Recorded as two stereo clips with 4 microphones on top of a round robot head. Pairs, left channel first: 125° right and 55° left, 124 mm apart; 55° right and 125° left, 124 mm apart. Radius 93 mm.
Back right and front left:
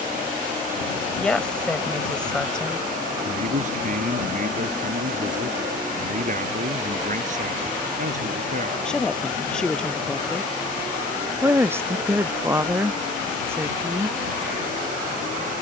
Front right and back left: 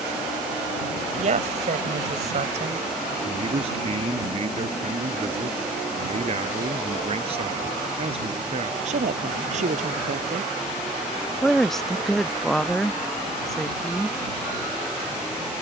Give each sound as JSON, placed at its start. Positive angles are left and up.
{"t": 1.2, "sound": "a woman speaking", "azimuth_deg": 155}
{"t": 3.2, "sound": "a man speaking", "azimuth_deg": 80}
{"t": 8.8, "sound": "a woman speaking", "azimuth_deg": 155}
{"t": 11.4, "sound": "a woman speaking", "azimuth_deg": 25}